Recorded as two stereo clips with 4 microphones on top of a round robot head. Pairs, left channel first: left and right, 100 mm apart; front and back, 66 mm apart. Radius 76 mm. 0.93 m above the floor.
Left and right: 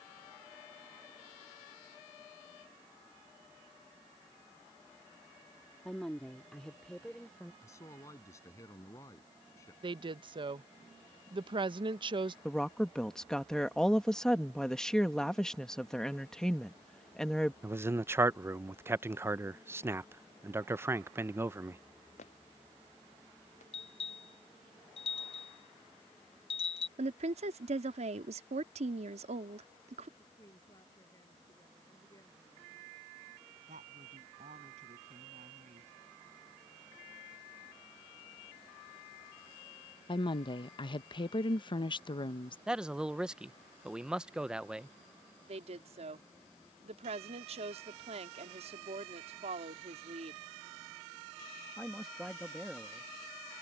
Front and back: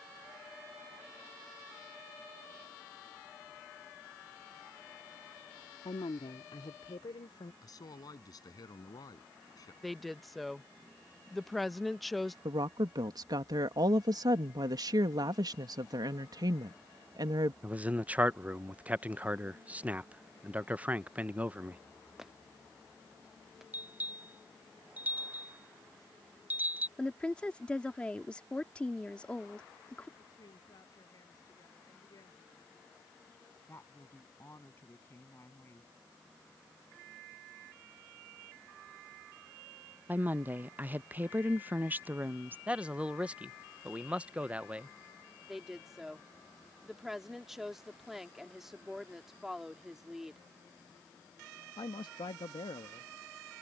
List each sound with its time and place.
5.8 s a woman speaking: 5° left
7.6 s a man speaking: 25° left
9.8 s a woman speaking: 90° right
12.4 s a woman speaking: 175° left
17.6 s a man speaking: 135° right
22.2 s footsteps: 95° left; by 23.6 s 90° left
23.7 s a bell: 115° left
27.0 s a woman speaking: 80° right
30.2 s a woman speaking: 30° left
33.7 s a woman speaking: 70° right
40.1 s a woman speaking: 120° left
42.7 s a man speaking: 155° right
45.5 s a woman speaking: 95° right
51.8 s a man speaking: straight ahead